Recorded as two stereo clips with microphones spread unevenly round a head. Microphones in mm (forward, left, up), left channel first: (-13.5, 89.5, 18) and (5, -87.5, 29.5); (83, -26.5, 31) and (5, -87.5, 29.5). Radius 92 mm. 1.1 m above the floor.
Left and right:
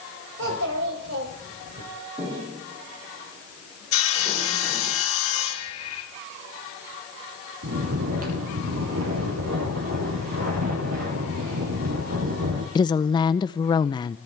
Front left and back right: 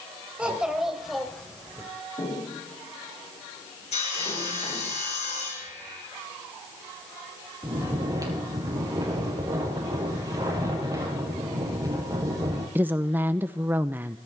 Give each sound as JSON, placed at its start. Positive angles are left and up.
{"t": 0.4, "sound": "a child speaking", "azimuth_deg": -65, "distance_m": 4.0}
{"t": 2.2, "sound": "footsteps", "azimuth_deg": -15, "distance_m": 6.5}
{"t": 3.9, "sound": "sawing", "azimuth_deg": 90, "distance_m": 4.0}
{"t": 7.6, "sound": "snoring", "azimuth_deg": -90, "distance_m": 6.5}
{"t": 12.8, "sound": "a woman speaking", "azimuth_deg": 150, "distance_m": 0.7}